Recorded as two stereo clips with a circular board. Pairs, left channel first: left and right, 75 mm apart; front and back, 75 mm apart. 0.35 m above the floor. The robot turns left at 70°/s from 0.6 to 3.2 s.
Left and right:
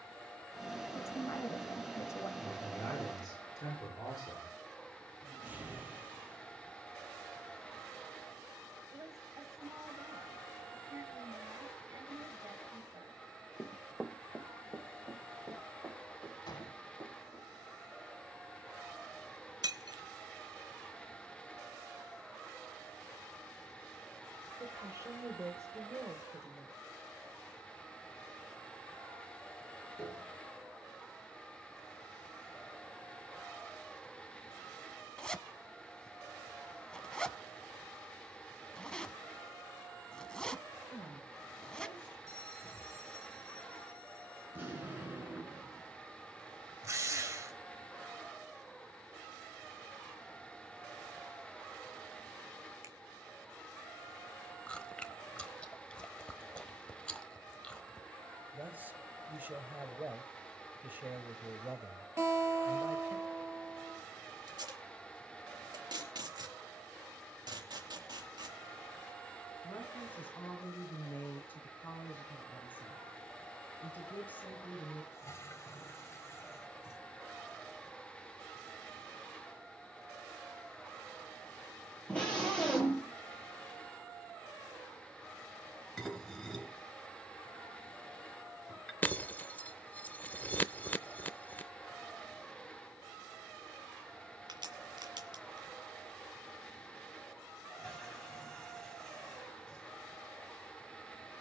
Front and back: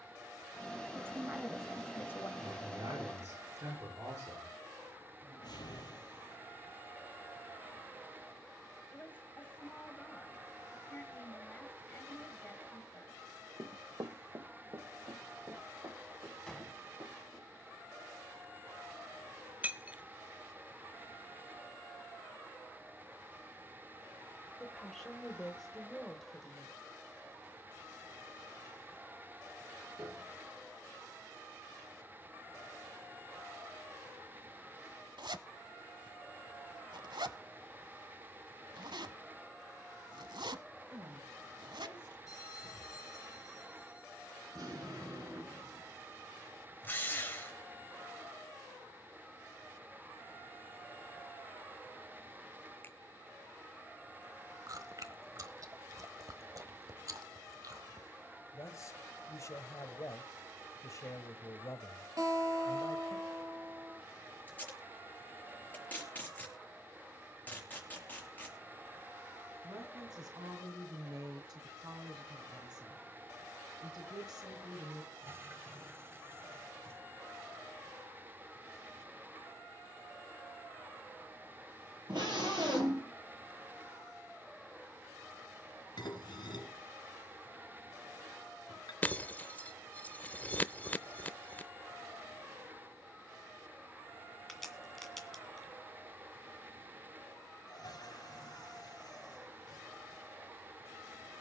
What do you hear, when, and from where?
0.9 s a woman speaking: 135° left, 1.7 m; by 2.3 s 40° left, 1.7 m
2.4 s a man speaking: 165° right, 6.5 m; by 4.5 s 140° left, 6.5 m
5.2 s a whoosh: 20° right, 1.7 m
8.9 s a woman speaking: 60° right, 1.8 m
13.6 s running footsteps: 140° left, 0.6 m; by 17.5 s 145° right, 6 m
16.5 s a gunshot: 80° left, 1.2 m
19.6 s breaking glass: 110° right, 0.7 m
24.6 s a woman speaking: 85° right, 1.5 m
30.0 s a piano: 165° left, 7 m
35.2 s a zipper: 170° left, 0.8 m
40.9 s a woman speaking: 160° left, 9.5 m
42.3 s a bell: 40° right, 4 m
44.5 s an explosion: 155° right, 4.5 m
46.8 s a drill: 60° right, 2 m
52.8 s a finger snap: 55° right, 1.1 m
54.7 s chewing: 160° left, 1.3 m
58.5 s a man speaking: 30° right, 1.4 m
62.2 s a guitar: 145° right, 3 m
64.5 s tape being pulled: 70° right, 5 m
69.6 s a woman speaking: 155° left, 3.5 m
75.1 s a toilet flushing: 130° left, 1.6 m
82.1 s a scream: 165° left, 9.5 m
86.0 s dishes clattering: 5° left, 3 m
89.0 s breaking glass: 45° left, 0.5 m
94.5 s a crack: 85° right, 2 m
97.7 s a toilet flushing: 10° left, 1.9 m